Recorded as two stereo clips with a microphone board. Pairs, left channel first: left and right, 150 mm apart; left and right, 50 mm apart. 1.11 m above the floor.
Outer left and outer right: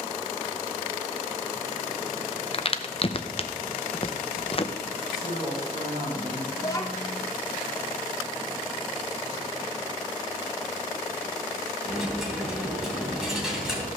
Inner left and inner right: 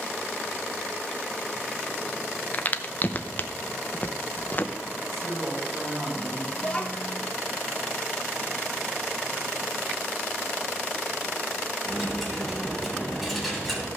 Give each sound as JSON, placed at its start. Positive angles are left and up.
{"t": 2.5, "sound": "a crack", "side_deg": 40, "distance_m": 0.7}
{"t": 5.1, "sound": "a woman speaking", "side_deg": -50, "distance_m": 6.5}
{"t": 6.6, "sound": "a child speaking", "side_deg": 20, "distance_m": 1.7}
{"t": 11.8, "sound": "a dropped coin", "side_deg": -5, "distance_m": 2.5}